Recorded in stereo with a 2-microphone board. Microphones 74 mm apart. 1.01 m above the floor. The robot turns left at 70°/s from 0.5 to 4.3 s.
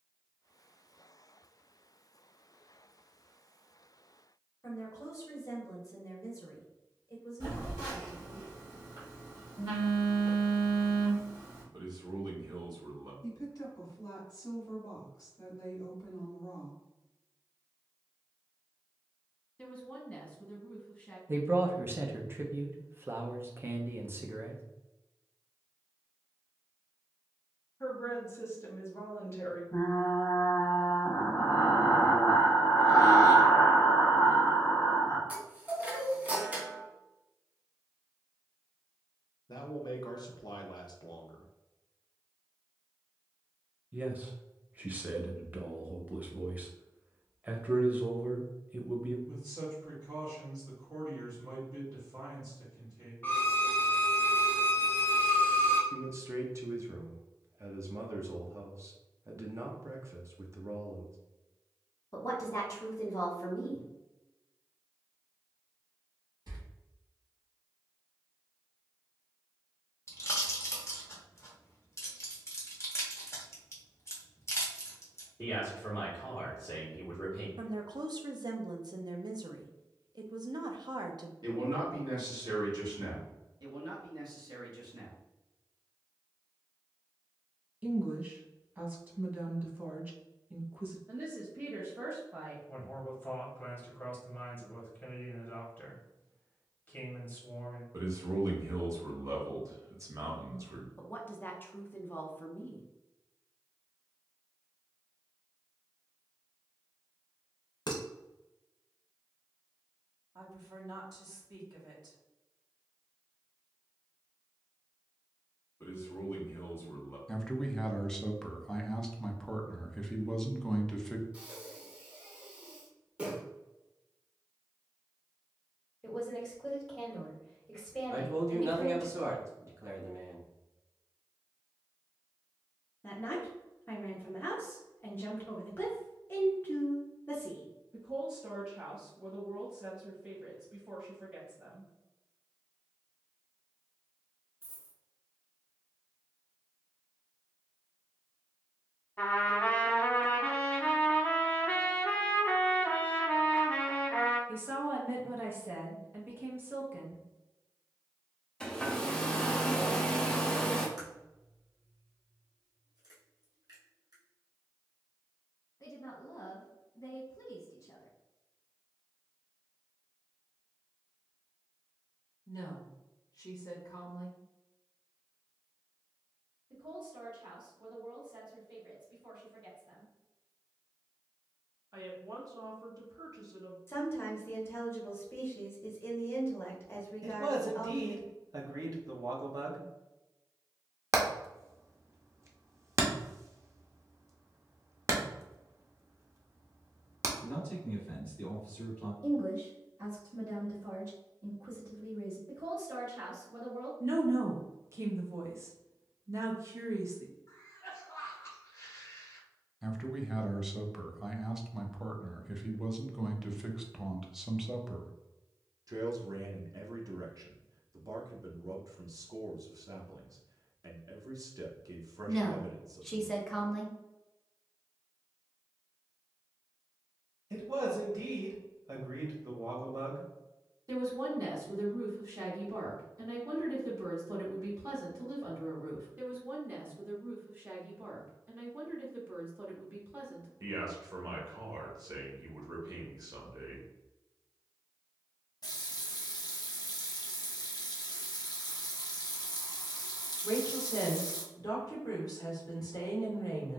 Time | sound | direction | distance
4.6 | a woman speaking | 50° left (ahead or behind) | 1.2 m
7.4 | a phone buzzing | 65° right (ahead or behind) | 1.2 m
11.7 | a man speaking | 65° right (ahead or behind) | 1.0 m
13.2 | a woman speaking | 55° left (ahead or behind) | 1.4 m
19.6 | a woman speaking | 15° left (ahead or behind) | 0.8 m
21.3 | a man speaking | 30° right (ahead or behind) | 0.5 m
27.8 | a woman speaking | 35° left (ahead or behind) | 0.9 m
29.7 | frying | 45° left (ahead or behind) | 0.9 m
35.3 | a chime | 20° right (ahead or behind) | 0.9 m
39.5 | a man speaking | 65° left (ahead or behind) | 0.7 m
43.9 | a man speaking | 20° right (ahead or behind) | 0.6 m
49.2 | a man speaking | 70° right (ahead or behind) | 1.9 m
53.2 | a violin | 25° left (ahead or behind) | 0.6 m
55.9 | a man speaking | 40° right (ahead or behind) | 0.6 m
62.1 | a woman speaking | 55° left (ahead or behind) | 1.2 m
66.5 | a door slam | 65° right (ahead or behind) | 1.3 m
70.1 | a pop | 40° left (ahead or behind) | 0.9 m
75.4 | a man speaking | 25° left (ahead or behind) | 1.3 m
77.6 | a woman speaking | 65° right (ahead or behind) | 0.5 m
81.4 | a man speaking | 70° right (ahead or behind) | 1.7 m
83.6 | a man speaking | 70° right (ahead or behind) | 1.2 m
87.8 | a woman speaking | 25° right (ahead or behind) | 0.9 m
91.1 | a woman speaking | 35° right (ahead or behind) | 0.6 m
92.7 | a man speaking | 25° left (ahead or behind) | 0.9 m
97.9 | a man speaking | 45° right (ahead or behind) | 0.8 m
101.0 | a woman speaking | 25° left (ahead or behind) | 0.6 m
107.9 | dishes clattering | 80° left | 0.6 m
110.3 | a woman speaking | 65° right (ahead or behind) | 1.4 m
115.8 | a man speaking | 30° left (ahead or behind) | 1.1 m
117.3 | a man speaking | 5° left (ahead or behind) | 0.5 m
121.3 | breathing | 15° right (ahead or behind) | 0.9 m
126.0 | a woman speaking | 5° left (ahead or behind) | 1.7 m
128.1 | a man speaking | 40° right (ahead or behind) | 0.8 m
133.0 | a woman speaking | 30° left (ahead or behind) | 0.6 m
137.9 | a woman speaking | 35° right (ahead or behind) | 1.0 m
144.6 | a dropped coin | 30° right (ahead or behind) | 0.9 m
149.2 | a trumpet | 20° left (ahead or behind) | 0.7 m
154.5 | a woman speaking | 30° right (ahead or behind) | 0.9 m
158.6 | a hair dryer | 10° left (ahead or behind) | 0.5 m
161.0 | a crack | 55° right (ahead or behind) | 1.2 m
165.8 | a woman speaking | 45° left (ahead or behind) | 0.9 m
172.5 | a woman speaking | 55° left (ahead or behind) | 0.9 m
176.7 | a woman speaking | 70° right (ahead or behind) | 1.5 m
181.9 | a woman speaking | 50° right (ahead or behind) | 0.8 m
183.9 | a woman speaking | 35° left (ahead or behind) | 0.9 m
187.2 | a man speaking | 50° right (ahead or behind) | 0.7 m
191.1 | hammering | 40° right (ahead or behind) | 0.6 m
197.4 | a man speaking | 20° left (ahead or behind) | 1.7 m
199.2 | a woman speaking | 65° right (ahead or behind) | 1.5 m
202.5 | a woman speaking | 55° right (ahead or behind) | 1.9 m
204.0 | a woman speaking | 40° right (ahead or behind) | 0.7 m
207.5 | a cough | 45° left (ahead or behind) | 1.2 m
209.8 | a man speaking | 5° right (ahead or behind) | 0.6 m
215.9 | a man speaking | 50° right (ahead or behind) | 0.7 m
222.3 | a woman speaking | 5° left (ahead or behind) | 0.7 m
227.5 | a man speaking | 50° right (ahead or behind) | 1.1 m
230.9 | a woman speaking | 50° right (ahead or behind) | 1.3 m
236.2 | a woman speaking | 25° right (ahead or behind) | 0.8 m
240.6 | a man speaking | 55° right (ahead or behind) | 1.0 m
245.6 | a running tap | 65° left (ahead or behind) | 0.6 m
250.4 | a woman speaking | 55° left (ahead or behind) | 1.1 m